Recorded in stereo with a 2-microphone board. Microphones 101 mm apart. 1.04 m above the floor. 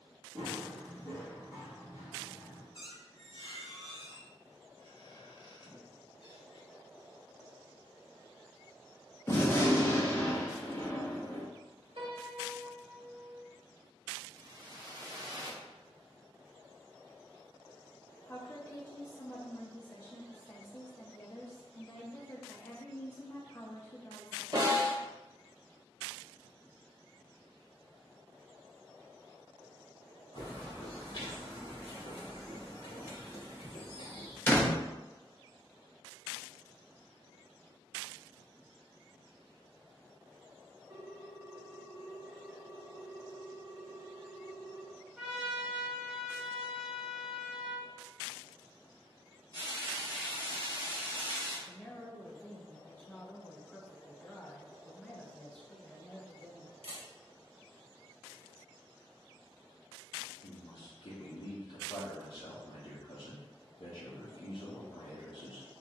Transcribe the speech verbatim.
After taking some of my possessions, senses, and letters, and I endeavored by every means in my power to rise. Flatter myself, my dear cousin, that your refusal of my addresses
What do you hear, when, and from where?
0.3 s running footsteps: 5° left (ahead or behind), 1.9 m; by 2.6 s 40° left (ahead or behind), 2 m
2.8 s a squeak: 55° left (ahead or behind), 1.0 m
9.3 s a gunshot: 25° left (ahead or behind), 0.9 m
12.0 s a piano: 65° right (ahead or behind), 1.4 m
14.3 s a whoosh: 45° right (ahead or behind), 1.1 m
18.3 s a woman speaking: 25° left (ahead or behind), 0.5 m
24.5 s a snare drum: 45° right (ahead or behind), 1.5 m
30.4 s a bird: 50° left (ahead or behind), 1.7 m
34.5 s a door slam: 20° left (ahead or behind), 0.7 m
40.9 s a ringtone: 30° right (ahead or behind), 0.8 m
45.2 s a trumpet: 10° right (ahead or behind), 1.5 m
49.5 s frying: 45° left (ahead or behind), 2 m
51.7 s a man speaking: 10° left (ahead or behind), 0.7 m
56.8 s a camera shutter: 75° right (ahead or behind), 1.4 m
60.4 s a man speaking: 50° left (ahead or behind), 1.1 m